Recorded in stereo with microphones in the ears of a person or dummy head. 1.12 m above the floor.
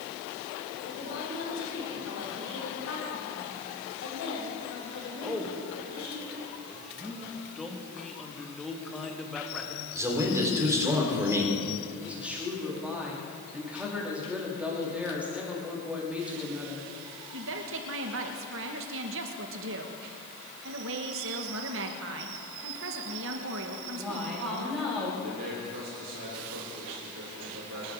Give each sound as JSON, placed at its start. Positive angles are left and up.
{"t": 0.8, "sound": "a woman speaking", "side_deg": 80, "distance_m": 7.0}
{"t": 5.2, "sound": "a man speaking", "side_deg": 5, "distance_m": 1.7}
{"t": 9.9, "sound": "a man speaking", "side_deg": -15, "distance_m": 3.5}
{"t": 11.9, "sound": "a woman speaking", "side_deg": -5, "distance_m": 2.5}
{"t": 17.3, "sound": "a woman speaking", "side_deg": -65, "distance_m": 1.5}
{"t": 23.9, "sound": "a woman speaking", "side_deg": 0, "distance_m": 5.5}
{"t": 25.2, "sound": "a man speaking", "side_deg": -75, "distance_m": 4.0}